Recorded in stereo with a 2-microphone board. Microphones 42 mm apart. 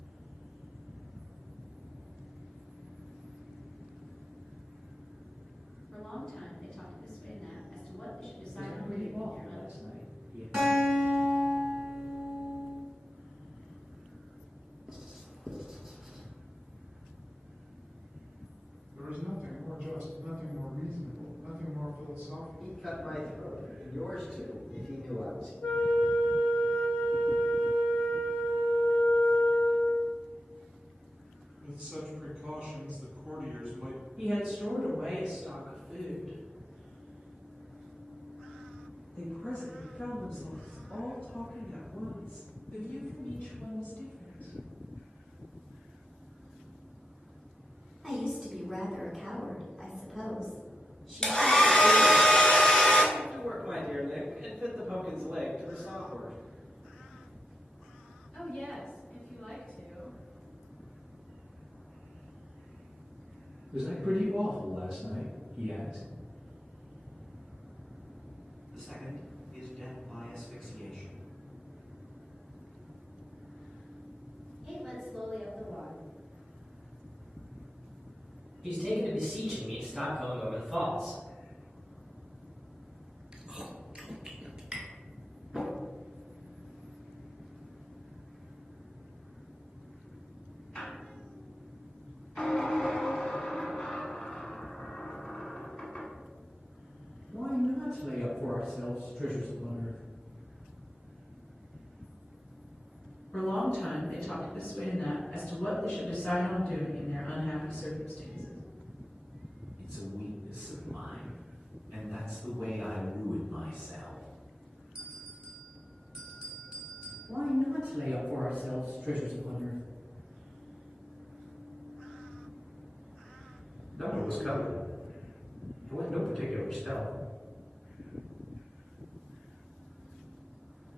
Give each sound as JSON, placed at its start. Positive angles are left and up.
{"t": 5.9, "sound": "a woman speaking", "side_deg": 20, "distance_m": 1.2}
{"t": 8.6, "sound": "a man speaking", "side_deg": -35, "distance_m": 1.4}
{"t": 10.5, "sound": "a guitar", "side_deg": -30, "distance_m": 1.3}
{"t": 14.9, "sound": "writing", "side_deg": -10, "distance_m": 0.8}
{"t": 18.9, "sound": "a man speaking", "side_deg": -50, "distance_m": 1.9}
{"t": 22.6, "sound": "a man speaking", "side_deg": 15, "distance_m": 1.5}
{"t": 25.6, "sound": "a flute", "side_deg": 75, "distance_m": 1.1}
{"t": 31.6, "sound": "a man speaking", "side_deg": -30, "distance_m": 1.2}
{"t": 34.2, "sound": "a woman speaking", "side_deg": -20, "distance_m": 1.0}
{"t": 39.1, "sound": "a woman speaking", "side_deg": 30, "distance_m": 1.7}
{"t": 42.7, "sound": "a woman speaking", "side_deg": 35, "distance_m": 1.2}
{"t": 48.0, "sound": "a woman speaking", "side_deg": -15, "distance_m": 1.1}
{"t": 51.2, "sound": "a hair dryer", "side_deg": 20, "distance_m": 0.6}
{"t": 53.1, "sound": "a man speaking", "side_deg": -45, "distance_m": 1.9}
{"t": 58.3, "sound": "a woman speaking", "side_deg": 35, "distance_m": 1.9}
{"t": 63.7, "sound": "a man speaking", "side_deg": -20, "distance_m": 2.0}
{"t": 68.7, "sound": "a man speaking", "side_deg": 20, "distance_m": 1.4}
{"t": 74.6, "sound": "a woman speaking", "side_deg": -25, "distance_m": 1.7}
{"t": 78.6, "sound": "a man speaking", "side_deg": 0, "distance_m": 1.7}
{"t": 83.3, "sound": "chewing", "side_deg": -20, "distance_m": 0.5}
{"t": 84.7, "sound": "tapping", "side_deg": -25, "distance_m": 0.8}
{"t": 90.8, "sound": "a squeak", "side_deg": 25, "distance_m": 0.7}
{"t": 97.3, "sound": "a man speaking", "side_deg": 25, "distance_m": 1.9}
{"t": 103.3, "sound": "a woman speaking", "side_deg": 40, "distance_m": 2.0}
{"t": 109.8, "sound": "a man speaking", "side_deg": -35, "distance_m": 1.9}
{"t": 115.0, "sound": "a bell", "side_deg": -20, "distance_m": 1.2}
{"t": 117.3, "sound": "a man speaking", "side_deg": -40, "distance_m": 1.5}
{"t": 124.0, "sound": "a man speaking", "side_deg": 10, "distance_m": 1.4}